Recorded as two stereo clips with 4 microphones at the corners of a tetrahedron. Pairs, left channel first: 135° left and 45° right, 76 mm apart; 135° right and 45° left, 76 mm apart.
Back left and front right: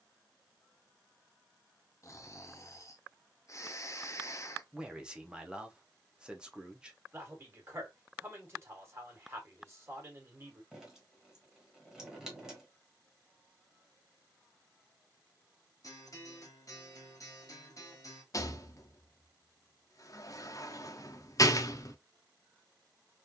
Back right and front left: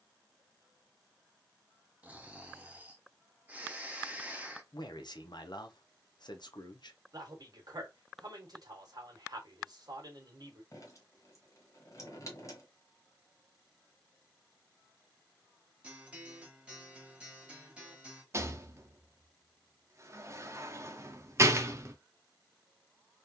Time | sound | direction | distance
2.0 | snoring | 105° left | 0.7 m
4.7 | a man speaking | 125° right | 0.8 m
7.1 | a man speaking | 10° left | 1.7 m
10.7 | dripping | 130° right | 1.7 m
15.8 | a guitar | 115° left | 1.4 m
18.3 | a rattle | 95° left | 0.7 m